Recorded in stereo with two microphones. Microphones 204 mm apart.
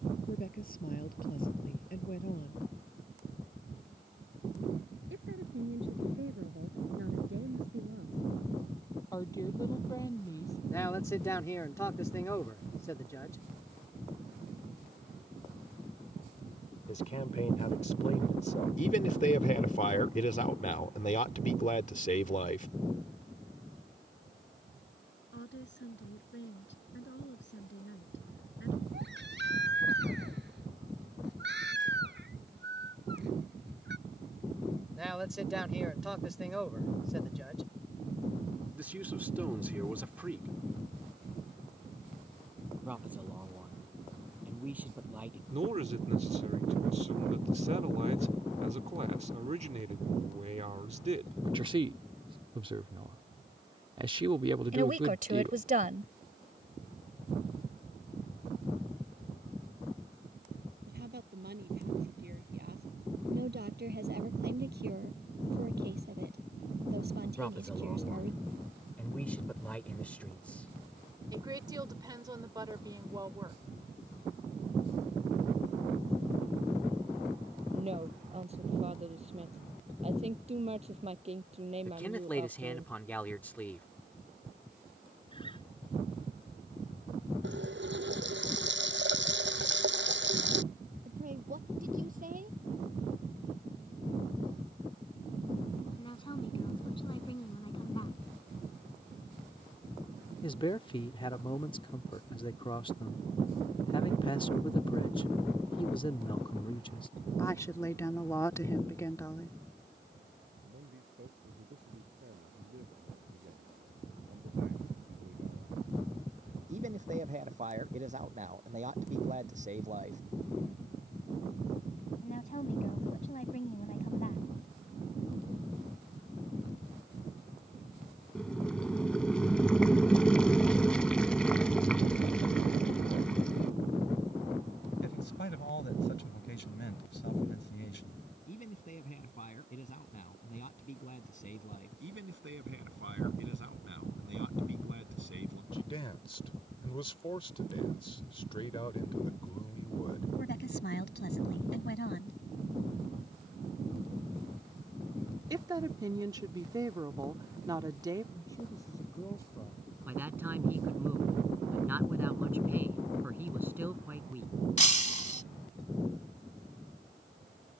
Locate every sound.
0.3 s a woman speaking: 50° left (ahead or behind)
5.1 s a woman speaking: 75° right (ahead or behind)
9.1 s a woman speaking: 15° left (ahead or behind)
10.7 s a man speaking: 15° left (ahead or behind)
16.9 s a man speaking: 35° left (ahead or behind)
18.8 s a man speaking: 40° left (ahead or behind)
25.3 s a woman speaking: 70° left (ahead or behind)
28.9 s a baby crying: 65° right (ahead or behind)
35.0 s a man speaking: centre (ahead or behind)
38.7 s a man speaking: 10° right (ahead or behind)
42.9 s a man speaking: 10° right (ahead or behind)
45.5 s a man speaking: 35° right (ahead or behind)
51.4 s a man speaking: 25° right (ahead or behind)
54.7 s a woman speaking: 40° right (ahead or behind)
60.9 s a woman speaking: 55° right (ahead or behind)
63.3 s a woman speaking: 55° right (ahead or behind)
67.4 s a man speaking: 5° left (ahead or behind)
71.3 s a woman speaking: 20° right (ahead or behind)
77.7 s a woman speaking: 30° right (ahead or behind)
81.8 s a man speaking: 10° left (ahead or behind)
85.3 s a guitar: 25° left (ahead or behind)
87.4 s a running tap: 70° right (ahead or behind)
91.0 s a woman speaking: 45° right (ahead or behind)
96.0 s a woman speaking: 25° left (ahead or behind)
100.4 s a man speaking: 25° left (ahead or behind)
107.4 s a woman speaking: 15° left (ahead or behind)
110.7 s a man speaking: 65° right (ahead or behind)
116.7 s a man speaking: 40° right (ahead or behind)
122.2 s a woman speaking: 40° left (ahead or behind)
128.3 s boiling: 5° left (ahead or behind)
135.0 s a man speaking: 65° left (ahead or behind)
138.5 s a man speaking: 40° left (ahead or behind)
142.0 s a man speaking: 75° right (ahead or behind)
145.7 s a man speaking: 25° left (ahead or behind)
150.4 s a woman speaking: 60° left (ahead or behind)
155.5 s a woman speaking: 20° right (ahead or behind)
158.3 s a man speaking: 15° left (ahead or behind)
160.1 s a man speaking: 10° right (ahead or behind)
164.8 s breaking glass: 40° left (ahead or behind)